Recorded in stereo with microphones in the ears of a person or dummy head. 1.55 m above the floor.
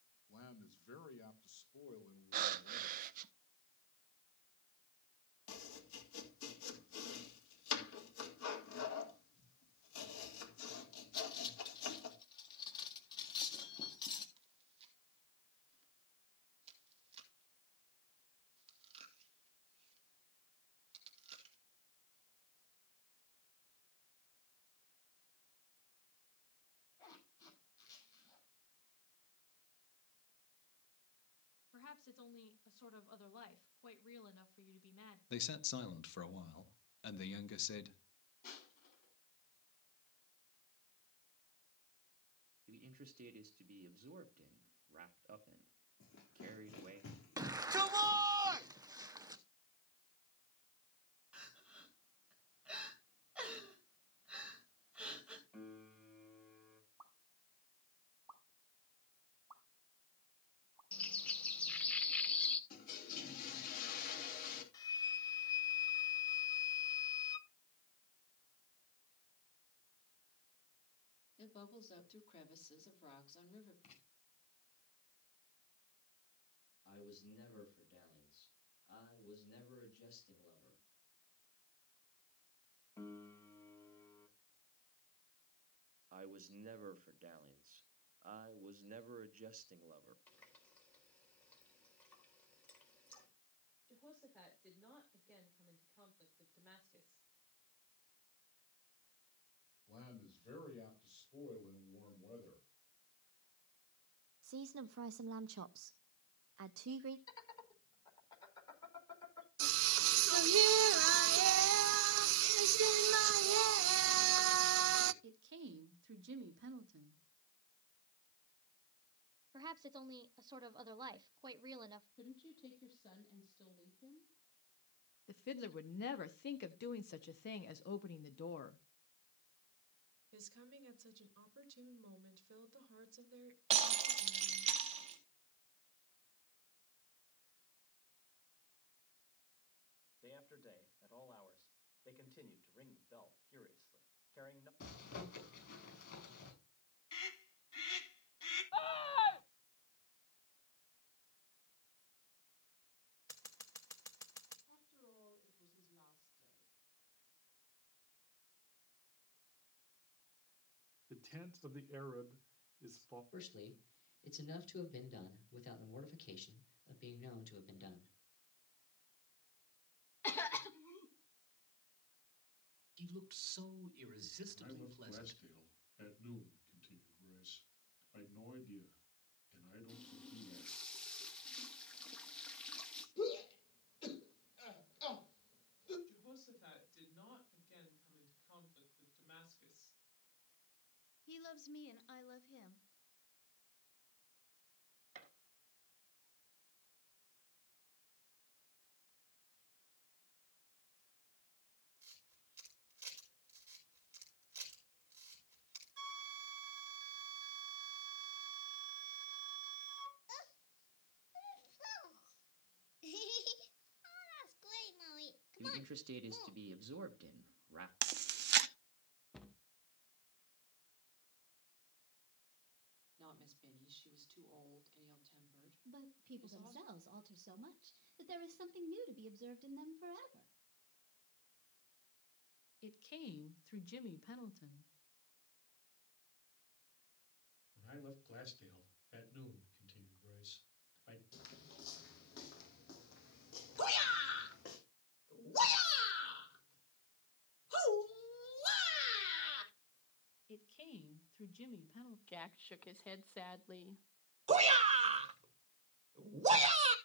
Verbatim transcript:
Lamb is very apt to spoil in warm weather. Perhaps it's only a sort of other life, quite real enough for you to be mad. They sat silent for a while, and the younger said, To be interested is to be absorbed in, wrapped up in, carried away. Come on! It bubbles up through crevices of rocks on river. I was never for dalliance. I was never a jesting lover. I was never for dalliance. I was never a jesting lover. Jehoshaphat did not again come into conflict with Damascus. Land is very apt to spoil in warm weather. Season and fry some lamb chops. Add two green... So here I am, it's in my hand. It came through Jimmy Pendleton. Perhaps it's only a sort of other life, quite real enough. Couldn't you take your son and still leave him? The fiddler would never think of doing such a thing as opening the door. His coming at such an opportune moment filled the hearts of their enemies. Day after day, at all hours, they continued to ring the bell furiously, carrying no... After all, it was his last day. The tent of the Arab is false. Firstly, it's enough to have been done without the mortification of being known to have been done. He looked so irresistibly I left pleasant. Glassdale at noon, continued Royce. I had no idea, and I don't think he had. Jehoshaphat did not again come into conflict with Damascus. He loves me and I love him. To be interested is to be absorbed in, wrapped. Not Miss Binny. She was too old and ill-tempered. But people themselves alter so much that there is something new to be observed in them forever. It came through Jimmy Pendleton. When I left Glassdale at noon, continued Royce, I... It came through Jimmy Pendleton. Jack shook his head sadly.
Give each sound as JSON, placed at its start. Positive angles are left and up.
{"t": 0.3, "sound": "a man speaking", "side_deg": 70, "distance_m": 1.7}
{"t": 2.3, "sound": "breathing", "side_deg": -45, "distance_m": 0.6}
{"t": 5.5, "sound": "chopping", "side_deg": 80, "distance_m": 2.5}
{"t": 11.1, "sound": "cutlery clinking", "side_deg": 20, "distance_m": 1.8}
{"t": 14.4, "sound": "chewing", "side_deg": -35, "distance_m": 1.9}
{"t": 27.0, "sound": "a zipper", "side_deg": 20, "distance_m": 5.5}
{"t": 31.7, "sound": "a woman speaking", "side_deg": 80, "distance_m": 2.0}
{"t": 35.3, "sound": "a man speaking", "side_deg": 65, "distance_m": 1.4}
{"t": 38.4, "sound": "crushing", "side_deg": 40, "distance_m": 5.5}
{"t": 42.7, "sound": "a man speaking", "side_deg": -45, "distance_m": 0.7}
{"t": 46.0, "sound": "running footsteps", "side_deg": 60, "distance_m": 7.0}
{"t": 47.4, "sound": "a shout", "side_deg": -15, "distance_m": 0.8}
{"t": 51.3, "sound": "crying", "side_deg": -10, "distance_m": 3.0}
{"t": 55.5, "sound": "a piano", "side_deg": -5, "distance_m": 5.0}
{"t": 57.0, "sound": "a pop", "side_deg": -20, "distance_m": 5.0}
{"t": 60.9, "sound": "a bird", "side_deg": 5, "distance_m": 0.9}
{"t": 62.7, "sound": "a toilet flushing", "side_deg": 50, "distance_m": 3.0}
{"t": 64.7, "sound": "a flute", "side_deg": 15, "distance_m": 0.6}
{"t": 71.4, "sound": "a woman speaking", "side_deg": 30, "distance_m": 3.0}
{"t": 73.8, "sound": "writing", "side_deg": 35, "distance_m": 4.5}
{"t": 76.8, "sound": "a man speaking", "side_deg": 55, "distance_m": 8.5}
{"t": 83.0, "sound": "a piano", "side_deg": 10, "distance_m": 1.4}
{"t": 86.1, "sound": "a man speaking", "side_deg": -40, "distance_m": 0.7}
{"t": 90.3, "sound": "a running tap", "side_deg": 5, "distance_m": 4.0}
{"t": 93.9, "sound": "a woman speaking", "side_deg": 5, "distance_m": 5.5}
{"t": 99.9, "sound": "a man speaking", "side_deg": 25, "distance_m": 6.5}
{"t": 104.4, "sound": "a woman speaking", "side_deg": -75, "distance_m": 0.5}
{"t": 107.3, "sound": "laughter", "side_deg": 20, "distance_m": 4.5}
{"t": 109.6, "sound": "singing", "side_deg": -75, "distance_m": 0.6}
{"t": 115.2, "sound": "a woman speaking", "side_deg": -65, "distance_m": 0.8}
{"t": 119.5, "sound": "a woman speaking", "side_deg": -20, "distance_m": 0.7}
{"t": 122.2, "sound": "a woman speaking", "side_deg": 20, "distance_m": 2.5}
{"t": 125.3, "sound": "a woman speaking", "side_deg": 55, "distance_m": 0.8}
{"t": 130.3, "sound": "a woman speaking", "side_deg": -65, "distance_m": 1.7}
{"t": 133.7, "sound": "breaking glass", "side_deg": -35, "distance_m": 2.0}
{"t": 140.2, "sound": "a man speaking", "side_deg": 20, "distance_m": 2.0}
{"t": 144.8, "sound": "a zipper", "side_deg": 50, "distance_m": 6.0}
{"t": 147.1, "sound": "a scream", "side_deg": 25, "distance_m": 9.0}
{"t": 148.7, "sound": "a scream", "side_deg": 30, "distance_m": 0.8}
{"t": 153.3, "sound": "scissors", "side_deg": 15, "distance_m": 1.0}
{"t": 154.7, "sound": "a woman speaking", "side_deg": 40, "distance_m": 9.5}
{"t": 161.1, "sound": "a man speaking", "side_deg": -10, "distance_m": 1.0}
{"t": 163.3, "sound": "a man speaking", "side_deg": 45, "distance_m": 5.0}
{"t": 170.2, "sound": "a cough", "side_deg": 10, "distance_m": 1.8}
{"t": 173.0, "sound": "a man speaking", "side_deg": -55, "distance_m": 2.5}
{"t": 174.5, "sound": "a man speaking", "side_deg": 45, "distance_m": 9.5}
{"t": 179.9, "sound": "a running tap", "side_deg": 0, "distance_m": 1.3}
{"t": 183.2, "sound": "a shout", "side_deg": 25, "distance_m": 5.5}
{"t": 186.1, "sound": "a woman speaking", "side_deg": 60, "distance_m": 6.5}
{"t": 191.3, "sound": "a woman speaking", "side_deg": 60, "distance_m": 1.0}
{"t": 195.2, "sound": "a gunshot", "side_deg": -40, "distance_m": 2.0}
{"t": 202.0, "sound": "a camera shutter", "side_deg": -15, "distance_m": 5.0}
{"t": 206.0, "sound": "a flute", "side_deg": -70, "distance_m": 1.2}
{"t": 210.3, "sound": "a child speaking", "side_deg": 45, "distance_m": 1.1}
{"t": 215.6, "sound": "a man speaking", "side_deg": -70, "distance_m": 0.8}
{"t": 218.0, "sound": "chewing", "side_deg": -55, "distance_m": 0.6}
{"t": 219.3, "sound": "a cupboard door", "side_deg": 5, "distance_m": 0.6}
{"t": 223.2, "sound": "a woman speaking", "side_deg": -30, "distance_m": 4.5}
{"t": 225.8, "sound": "a woman speaking", "side_deg": -50, "distance_m": 1.0}
{"t": 232.8, "sound": "a woman speaking", "side_deg": 50, "distance_m": 1.1}
{"t": 237.8, "sound": "a man speaking", "side_deg": 60, "distance_m": 7.5}
{"t": 241.3, "sound": "footsteps", "side_deg": 45, "distance_m": 4.0}
{"t": 243.8, "sound": "a shout", "side_deg": 70, "distance_m": 5.5}
{"t": 250.5, "sound": "a woman speaking", "side_deg": 35, "distance_m": 1.2}
{"t": 252.3, "sound": "a woman speaking", "side_deg": 10, "distance_m": 0.7}
{"t": 254.5, "sound": "a shout", "side_deg": -30, "distance_m": 1.0}